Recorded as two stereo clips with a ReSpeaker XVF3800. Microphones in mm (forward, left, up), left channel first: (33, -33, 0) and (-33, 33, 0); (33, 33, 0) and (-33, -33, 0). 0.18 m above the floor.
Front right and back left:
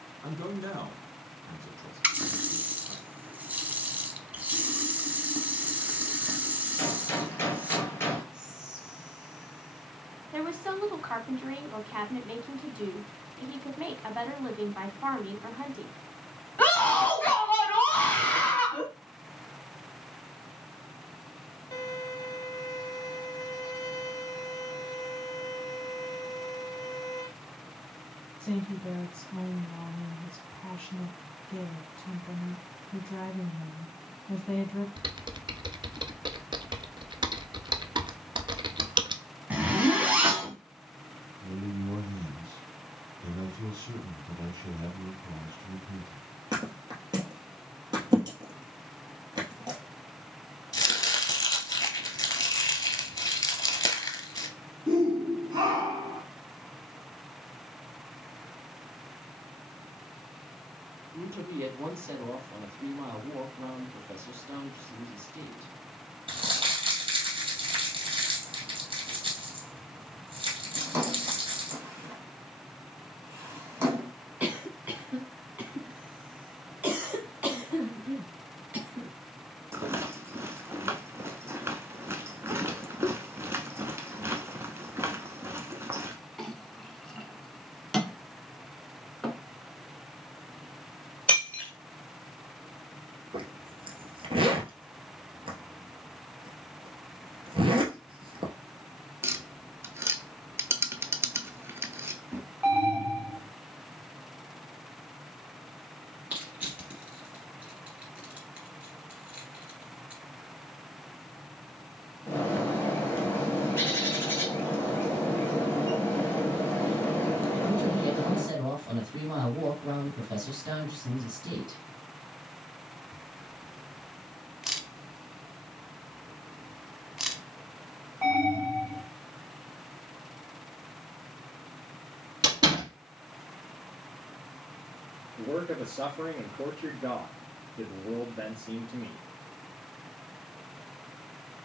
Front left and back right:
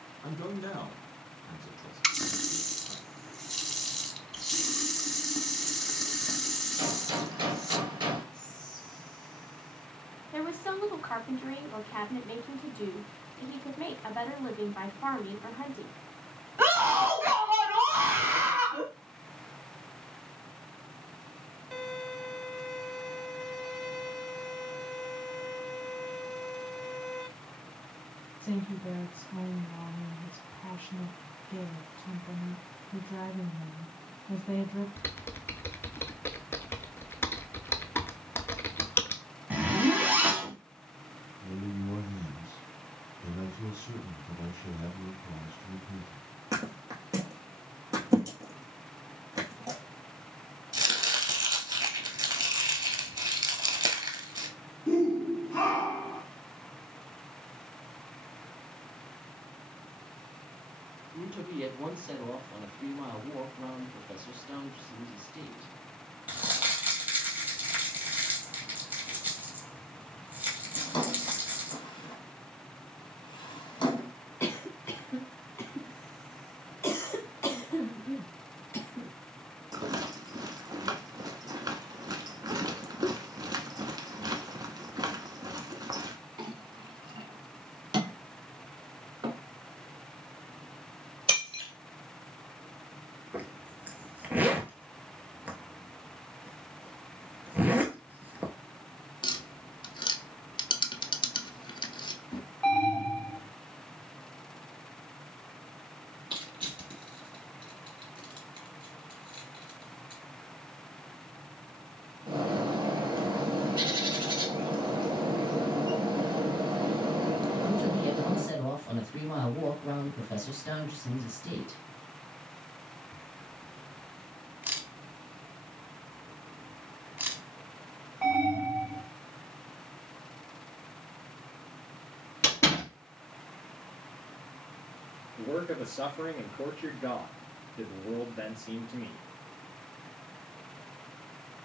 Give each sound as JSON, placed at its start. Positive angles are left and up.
{"t": 0.2, "sound": "a man speaking", "azimuth_deg": 85, "distance_m": 1.8}
{"t": 2.0, "sound": "a running tap", "azimuth_deg": 120, "distance_m": 0.7}
{"t": 6.8, "sound": "a gunshot", "azimuth_deg": -105, "distance_m": 1.2}
{"t": 8.3, "sound": "whispering", "azimuth_deg": 55, "distance_m": 1.8}
{"t": 10.3, "sound": "a woman speaking", "azimuth_deg": 80, "distance_m": 1.0}
{"t": 16.6, "sound": "a scream", "azimuth_deg": -100, "distance_m": 1.4}
{"t": 21.7, "sound": "a violin", "azimuth_deg": -45, "distance_m": 0.8}
{"t": 28.4, "sound": "a woman speaking", "azimuth_deg": 10, "distance_m": 1.2}
{"t": 35.0, "sound": "typing on a keyboard", "azimuth_deg": 105, "distance_m": 0.5}
{"t": 39.5, "sound": "a zipper", "azimuth_deg": -175, "distance_m": 1.0}
{"t": 41.4, "sound": "a man speaking", "azimuth_deg": 105, "distance_m": 3.0}
{"t": 46.5, "sound": "a thud", "azimuth_deg": 175, "distance_m": 1.6}
{"t": 50.7, "sound": "chopping", "azimuth_deg": -95, "distance_m": 1.0}
{"t": 54.9, "sound": "a shout", "azimuth_deg": 115, "distance_m": 2.5}
{"t": 61.1, "sound": "a woman speaking", "azimuth_deg": 160, "distance_m": 1.3}
{"t": 66.3, "sound": "crumpling", "azimuth_deg": 155, "distance_m": 2.0}
{"t": 70.8, "sound": "a drawer", "azimuth_deg": 75, "distance_m": 2.5}
{"t": 74.4, "sound": "a cough", "azimuth_deg": 75, "distance_m": 1.9}
{"t": 79.7, "sound": "a rattle", "azimuth_deg": -170, "distance_m": 0.8}
{"t": 86.4, "sound": "a clink", "azimuth_deg": -130, "distance_m": 1.0}
{"t": 91.3, "sound": "breaking glass", "azimuth_deg": -120, "distance_m": 2.0}
{"t": 93.3, "sound": "a zipper", "azimuth_deg": 150, "distance_m": 1.2}
{"t": 99.2, "sound": "tapping", "azimuth_deg": 75, "distance_m": 0.6}
{"t": 102.6, "sound": "an alarm", "azimuth_deg": 100, "distance_m": 1.3}
{"t": 106.3, "sound": "crushing", "azimuth_deg": -150, "distance_m": 2.0}
{"t": 112.3, "sound": "a bird", "azimuth_deg": -110, "distance_m": 1.3}
{"t": 117.6, "sound": "a woman speaking", "azimuth_deg": 105, "distance_m": 3.0}
{"t": 123.1, "sound": "a camera shutter", "azimuth_deg": -145, "distance_m": 0.8}
{"t": 128.2, "sound": "an alarm", "azimuth_deg": 165, "distance_m": 2.5}
{"t": 132.4, "sound": "a door slam", "azimuth_deg": 100, "distance_m": 2.5}
{"t": 135.4, "sound": "a man speaking", "azimuth_deg": 125, "distance_m": 2.0}